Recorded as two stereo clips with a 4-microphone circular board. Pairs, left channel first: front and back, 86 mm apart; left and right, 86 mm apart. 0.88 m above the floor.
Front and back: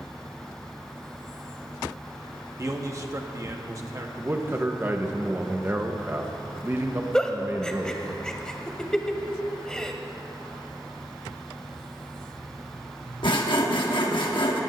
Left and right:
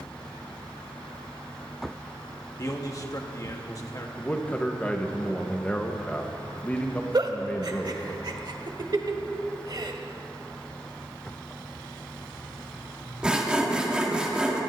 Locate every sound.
2.6 s a man speaking: 135° left, 1.2 m
4.2 s a man speaking: 150° left, 0.9 m
7.1 s a giggle: 80° right, 1.0 m
13.2 s sawing: 10° right, 1.4 m